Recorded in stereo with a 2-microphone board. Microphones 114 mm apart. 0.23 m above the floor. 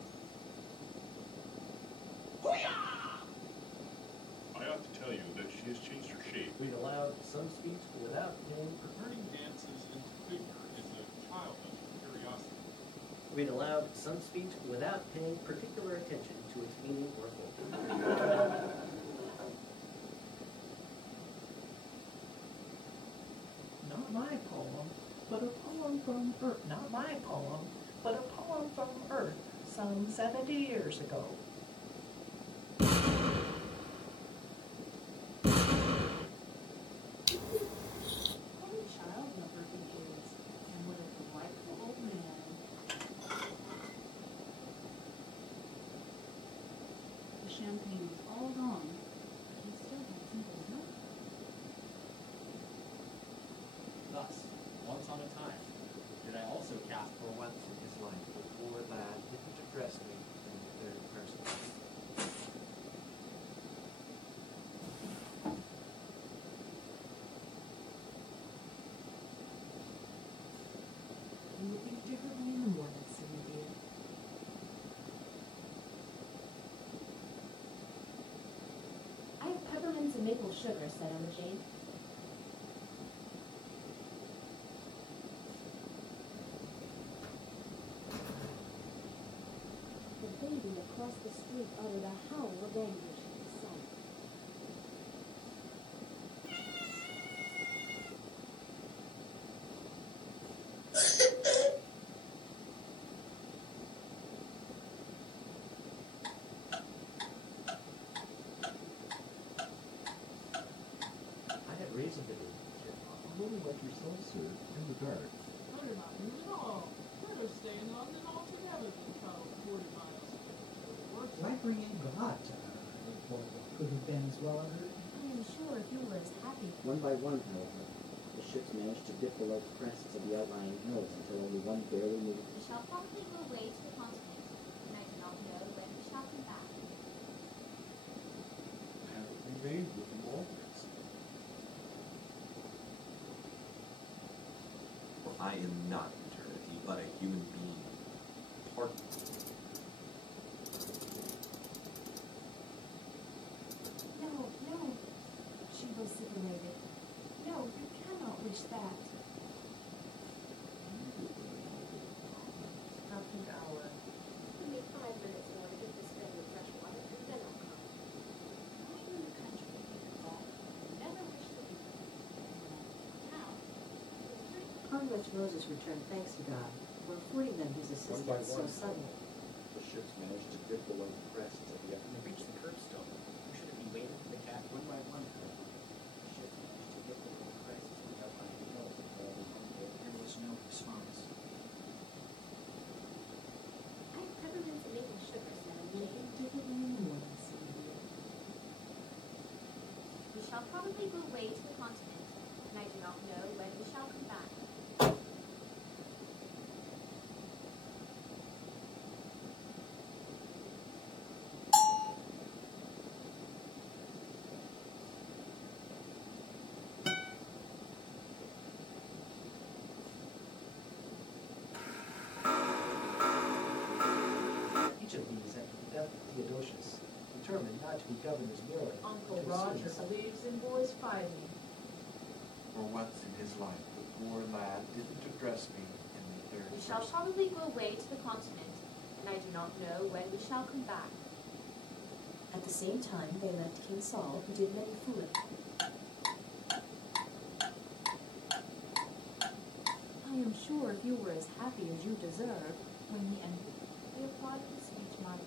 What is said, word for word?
I ought to tell you that she has changed her shape. We allowed some speech without paying. Returning dances into figure is a childless curiosity. We'd allowed some speech without paying particular attention to its meaning or form. Not my poem, but a poem from Earth. Not my poem, but a poem from Earth some seventy years ago. Champagne was all gone, but he still had simple enough. Thus, once on a time, did I also cast for once in his life the poor lad didn't address me in the third person. You will think differently in the morning, Cindy dear. Peppermints and maple sugar, said Emma Jane. The baby across the street uttered a howl of anguish at the sight. Reason to be. I'm only like yourself, sir, in the dark. No, you're not moving at all. Better stay in London altogether than travel forty miles to the work. Why bring in God? Uh, what could have been as well unheard? I am sure if you were as happy. One by one, however, the ships managed to dip below the crests of the outlying hills until only one barely moved. We shall probably go away to the continent, and I do not know when we shall come back. Have it remained with them always. I am not eternity, but a human being. Part No, no, she vociferated. No, you cannot wish that. Half an hour. Give me five minutes more to get this thing with fresh water, and then I'll come. I'm in the country here, all. Never wish to be now. Conway's Moses returned thanks to God for affording them his assistance so suddenly. The ships managed to dip below the crests of the and reached the curbstone. Who should it be waiting for the cat? One by one, the ships managed to dip below the crests of the outlying hills until only one day. There was no response. I have peppermints and maple sugar, said Jane. Differently in the morning, Cindy. We shall probably go away to the continent, and I do not know when we shall come back. Each of these, after the death of Theodosius, determined not to be governors merely. Uncle Roger believes in boys fighting. For once in his life, the poor lad didn't address me in the third person. We shall probably go away to the continent, and I do not know when we shall come back. At the same time, they left King Saul, who did many foolish. I am sure if you were as happy as you deserve, when he ended, they applauded the speech model.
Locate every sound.
2.4 s a shout: 10° right (ahead or behind), 3.5 m
4.5 s a man speaking: centre (ahead or behind), 1.2 m
6.6 s a man speaking: 45° left (ahead or behind), 1.9 m
9.0 s a man speaking: 30° right (ahead or behind), 1.3 m
13.3 s a man speaking: 5° left (ahead or behind), 2.5 m
17.6 s laughter: 15° right (ahead or behind), 1.0 m
23.8 s a woman speaking: 15° right (ahead or behind), 3.5 m
26.6 s a woman speaking: 20° right (ahead or behind), 1.0 m
32.8 s an explosion: 65° right (ahead or behind), 0.6 m
37.3 s crushing: 35° right (ahead or behind), 0.9 m
38.6 s a woman speaking: 25° left (ahead or behind), 1.5 m
42.8 s dishes clattering: centre (ahead or behind), 1.2 m
47.4 s a woman speaking: 10° right (ahead or behind), 3 m
54.1 s a man speaking: 25° right (ahead or behind), 1.8 m
57.2 s a man speaking: 10° right (ahead or behind), 2.0 m
61.4 s footsteps: 15° left (ahead or behind), 1.7 m; by 62.6 s 20° left (ahead or behind), 1.1 m
64.8 s a drawer: 5° right (ahead or behind), 2.5 m
71.6 s a woman speaking: 20° right (ahead or behind), 2 m
79.4 s a woman speaking: 35° left (ahead or behind), 1.8 m
86.3 s a buzzer: 35° left (ahead or behind), 0.7 m
90.2 s a woman speaking: 5° left (ahead or behind), 4 m
96.5 s a cat meowing: 10° right (ahead or behind), 2.5 m
100.9 s a baby crying: 35° left (ahead or behind), 1.1 m
106.2 s ticking: 10° left (ahead or behind), 3.5 m
111.7 s a man speaking: 20° left (ahead or behind), 3 m
113.2 s a man speaking: 10° left (ahead or behind), 1.5 m
115.7 s a woman speaking: 45° left (ahead or behind), 1.6 m
121.4 s a man speaking: 30° left (ahead or behind), 2.5 m
125.1 s a woman speaking: centre (ahead or behind), 1.5 m
126.8 s a man speaking: 10° right (ahead or behind), 2.5 m
132.5 s a woman speaking: 35° left (ahead or behind), 2.5 m
139.0 s a man speaking: 15° right (ahead or behind), 3.5 m
145.2 s a man speaking: 25° left (ahead or behind), 1.6 m
149.0 s a camera shutter: 40° left (ahead or behind), 0.9 m
154.1 s a woman speaking: 15° right (ahead or behind), 2.5 m
160.8 s a man speaking: 25° right (ahead or behind), 3 m
163.1 s a woman speaking: 15° left (ahead or behind), 1.0 m
164.6 s a woman speaking: centre (ahead or behind), 3.5 m
168.7 s a woman speaking: centre (ahead or behind), 2 m
174.7 s a woman speaking: 15° left (ahead or behind), 2.5 m
178.1 s a man speaking: 5° left (ahead or behind), 3.5 m
182.1 s a man speaking: 10° left (ahead or behind), 1.0 m
184.7 s a man speaking: 10° left (ahead or behind), 2.5 m
190.0 s a man speaking: 10° right (ahead or behind), 2.0 m
194.1 s a woman speaking: 10° left (ahead or behind), 3.5 m
195.9 s a woman speaking: 50° left (ahead or behind), 2 m
200.3 s a woman speaking: 25° right (ahead or behind), 1.2 m
205.0 s a door slam: 55° left (ahead or behind), 1.8 m
211.7 s a bell: 10° left (ahead or behind), 0.7 m
217.1 s a guitar: 5° right (ahead or behind), 1.1 m
221.7 s a chime: 15° right (ahead or behind), 0.8 m
225.0 s a man speaking: 5° right (ahead or behind), 1.3 m
229.0 s a woman speaking: 30° left (ahead or behind), 2.5 m
232.7 s a man speaking: 5° left (ahead or behind), 2.5 m
236.7 s a woman speaking: 25° left (ahead or behind), 1.2 m
242.5 s a woman speaking: 35° left (ahead or behind), 1.2 m
245.3 s ticking: 50° left (ahead or behind), 1.2 m
250.2 s a woman speaking: 20° left (ahead or behind), 1.1 m
253.1 s a woman speaking: 35° left (ahead or behind), 1.3 m